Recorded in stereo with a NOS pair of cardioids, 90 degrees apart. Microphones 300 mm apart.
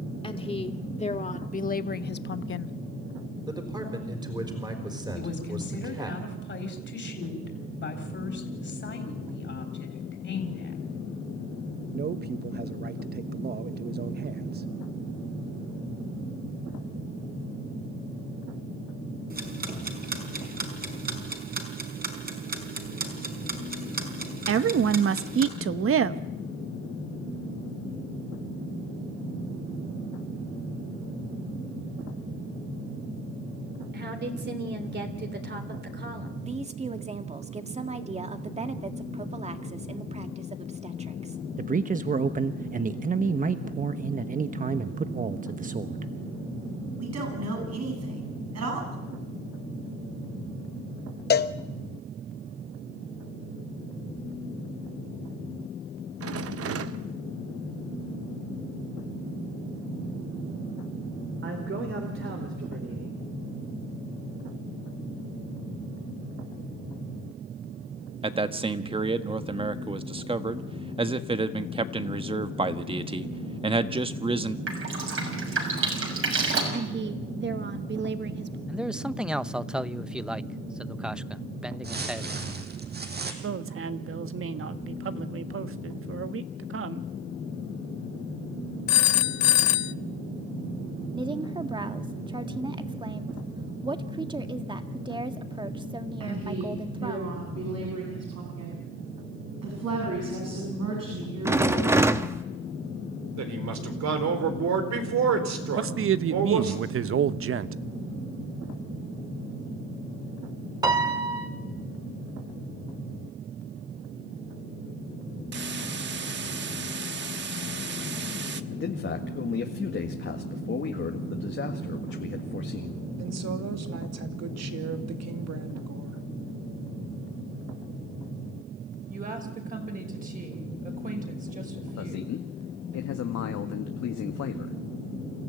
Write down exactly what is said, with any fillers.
And he, thereon, belaboring his pumpkin. The department into which Mike was sent was, was considered out of place to shoot by first sighting the object aimed at. No pupil has a right to take the law into his own hands. Everyone must eat to live. How did Simeon get to the top of the column? These few examples give some idea of the benefits of prophylaxis in the practice of obstetrics. The breaches were open, and the enemy might pour in at any time and put all to the sword. We don't know anything at all. I'm going out of town, Mister Bernini. At that same period, North America was discovered, as if it had been kept in reserve by the deity, and had just risen. And he, thereon, belaboring his... And there is something else I'll tell you if you like, said Lukashka, bending his head. Those handbills may not be publicly posted for a week to come. Knitting her brows, Chartina exclaimed, "What creature is that who dares approach so near and my he, golden throne?" Thereon, belaboring his pumpkin. The flatteries have submerged me here. That he must have gone overboard before it struck. What's the idiot or mean was... with his old gent? In fact, only a few days passed before we heard of the disaster which we had foreseen. And so those knights had good share of the King Brand gore. You asked the company to tea. Acquaintance, just a few. A zine? It has a mild and pleasing flavor.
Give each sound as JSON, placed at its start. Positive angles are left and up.
{"t": 0.2, "sound": "a woman speaking", "azimuth_deg": 15, "distance_m": 2.5}
{"t": 3.5, "sound": "a man speaking", "azimuth_deg": -15, "distance_m": 4.5}
{"t": 5.2, "sound": "a woman speaking", "azimuth_deg": 40, "distance_m": 4.0}
{"t": 11.9, "sound": "a man speaking", "azimuth_deg": -35, "distance_m": 0.9}
{"t": 19.3, "sound": "ticking", "azimuth_deg": -30, "distance_m": 5.0}
{"t": 24.5, "sound": "a woman speaking", "azimuth_deg": -45, "distance_m": 0.9}
{"t": 33.9, "sound": "a woman speaking", "azimuth_deg": -35, "distance_m": 3.5}
{"t": 36.4, "sound": "a woman speaking", "azimuth_deg": -20, "distance_m": 1.9}
{"t": 41.6, "sound": "a man speaking", "azimuth_deg": -25, "distance_m": 1.0}
{"t": 47.0, "sound": "a man speaking", "azimuth_deg": -60, "distance_m": 9.5}
{"t": 51.3, "sound": "a cowbell", "azimuth_deg": 35, "distance_m": 1.0}
{"t": 56.2, "sound": "a rattle", "azimuth_deg": -55, "distance_m": 0.9}
{"t": 61.4, "sound": "a man speaking", "azimuth_deg": -45, "distance_m": 3.5}
{"t": 68.2, "sound": "a man speaking", "azimuth_deg": -20, "distance_m": 1.4}
{"t": 74.7, "sound": "dripping", "azimuth_deg": -45, "distance_m": 6.5}
{"t": 76.7, "sound": "a woman speaking", "azimuth_deg": -40, "distance_m": 1.4}
{"t": 78.7, "sound": "a man speaking", "azimuth_deg": -5, "distance_m": 0.7}
{"t": 81.8, "sound": "footsteps", "azimuth_deg": -35, "distance_m": 3.5}
{"t": 83.4, "sound": "a woman speaking", "azimuth_deg": -45, "distance_m": 1.6}
{"t": 88.9, "sound": "a phone ringing", "azimuth_deg": 65, "distance_m": 0.6}
{"t": 91.1, "sound": "a woman speaking", "azimuth_deg": -15, "distance_m": 1.8}
{"t": 96.2, "sound": "a woman speaking", "azimuth_deg": -55, "distance_m": 8.0}
{"t": 101.5, "sound": "a rattle", "azimuth_deg": -10, "distance_m": 1.1}
{"t": 103.4, "sound": "a woman speaking", "azimuth_deg": -65, "distance_m": 4.0}
{"t": 105.8, "sound": "a man speaking", "azimuth_deg": -45, "distance_m": 0.9}
{"t": 110.8, "sound": "a piano", "azimuth_deg": -15, "distance_m": 3.5}
{"t": 115.5, "sound": "a hiss", "azimuth_deg": -40, "distance_m": 1.1}
{"t": 118.7, "sound": "a man speaking", "azimuth_deg": 40, "distance_m": 1.9}
{"t": 123.2, "sound": "a woman speaking", "azimuth_deg": -65, "distance_m": 2.5}
{"t": 129.1, "sound": "a woman speaking", "azimuth_deg": -25, "distance_m": 5.5}
{"t": 132.0, "sound": "a man speaking", "azimuth_deg": 65, "distance_m": 1.4}